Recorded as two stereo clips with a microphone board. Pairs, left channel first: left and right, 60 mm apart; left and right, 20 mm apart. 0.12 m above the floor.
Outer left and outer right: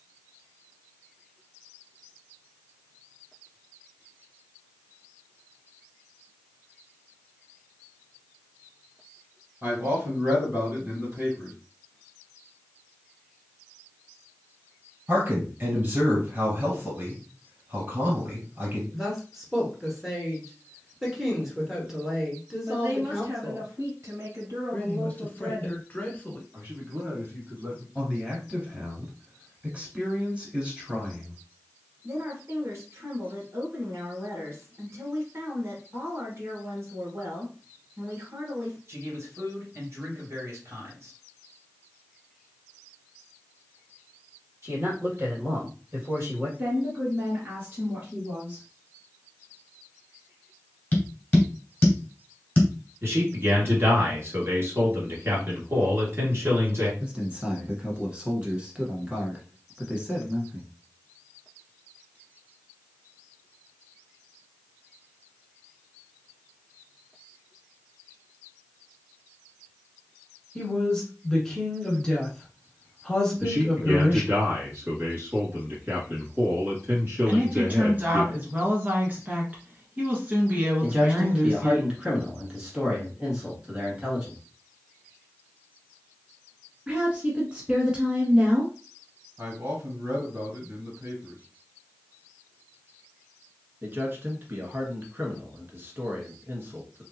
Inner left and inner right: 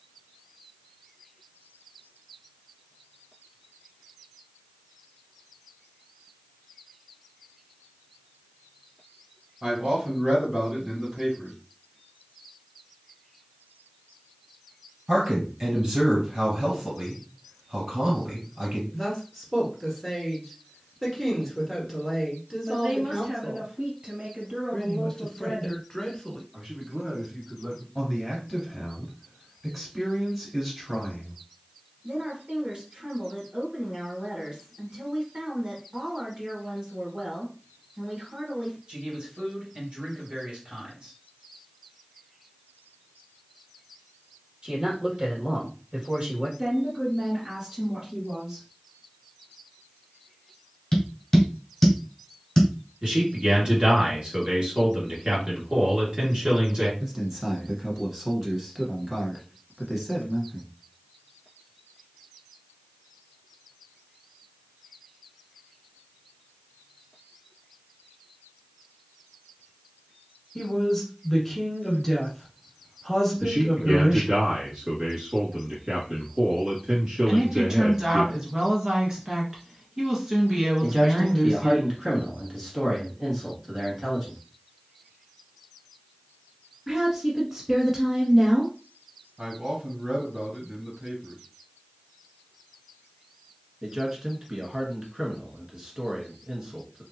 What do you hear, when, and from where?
9.6 s a man speaking: 30° right (ahead or behind), 2.5 m
15.1 s a man speaking: 35° right (ahead or behind), 2.5 m
18.9 s a woman speaking: 5° right (ahead or behind), 1.7 m
22.7 s a woman speaking: 60° right (ahead or behind), 2.5 m
24.7 s a man speaking: 30° left (ahead or behind), 1.1 m
26.5 s a man speaking: 35° right (ahead or behind), 1.6 m
27.9 s a man speaking: 15° right (ahead or behind), 1.6 m
32.0 s a woman speaking: 45° right (ahead or behind), 2.0 m
38.9 s a man speaking: 50° right (ahead or behind), 2.5 m
44.6 s a man speaking: 50° right (ahead or behind), 2 m
46.6 s a woman speaking: 25° right (ahead or behind), 2.5 m
50.9 s tapping: 20° left (ahead or behind), 2 m
53.0 s a man speaking: 45° right (ahead or behind), 2.0 m
57.0 s a man speaking: 15° right (ahead or behind), 1.2 m
70.5 s a woman speaking: 10° left (ahead or behind), 1.3 m
73.4 s a man speaking: 30° right (ahead or behind), 2.0 m
77.3 s a woman speaking: 30° right (ahead or behind), 1.4 m
80.8 s a man speaking: 15° right (ahead or behind), 1.7 m
86.9 s a woman speaking: 20° right (ahead or behind), 1.0 m
89.4 s a man speaking: 55° right (ahead or behind), 2.5 m
93.8 s a man speaking: 35° right (ahead or behind), 1.3 m